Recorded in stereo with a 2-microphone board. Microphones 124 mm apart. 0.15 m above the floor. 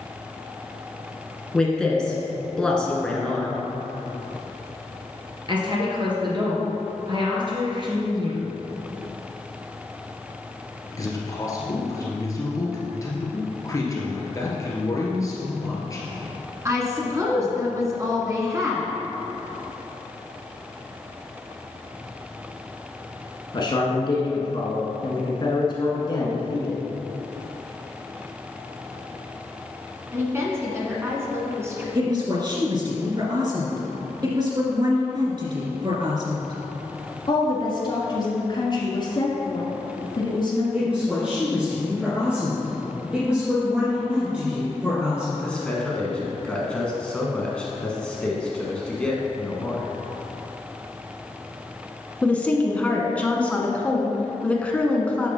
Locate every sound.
1.5 s a woman speaking: 5° left (ahead or behind), 1.6 m
5.5 s a woman speaking: 40° right (ahead or behind), 2.0 m
11.0 s a man speaking: 25° left (ahead or behind), 2.5 m
16.6 s a woman speaking: 25° right (ahead or behind), 1.6 m
23.5 s a man speaking: 40° left (ahead or behind), 1.4 m
30.1 s a woman speaking: 20° right (ahead or behind), 1.5 m
31.9 s a woman speaking: 35° right (ahead or behind), 2.5 m
37.3 s a woman speaking: 40° left (ahead or behind), 1.6 m
40.7 s a woman speaking: 10° right (ahead or behind), 2 m
45.4 s a man speaking: 5° left (ahead or behind), 1.5 m
52.2 s a woman speaking: 10° left (ahead or behind), 1.1 m